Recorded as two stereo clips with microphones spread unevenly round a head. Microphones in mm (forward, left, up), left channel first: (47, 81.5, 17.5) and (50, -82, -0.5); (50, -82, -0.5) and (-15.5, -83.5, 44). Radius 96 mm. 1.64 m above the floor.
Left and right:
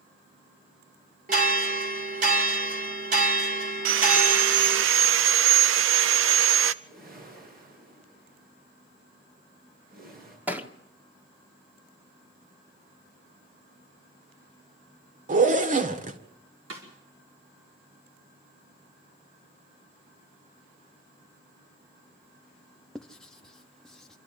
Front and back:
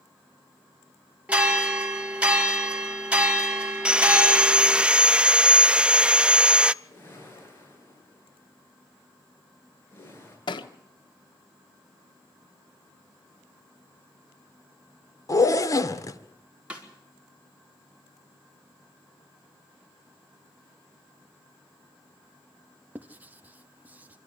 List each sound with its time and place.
1.3 s a bell: 140° right, 1.9 m
3.9 s sawing: 105° right, 0.6 m
6.8 s a whoosh: 60° right, 8 m
10.5 s a thud: 10° right, 1.2 m
15.3 s a zipper: 65° right, 1.7 m
16.7 s a snare drum: 110° right, 4.5 m
22.9 s writing: 175° left, 0.6 m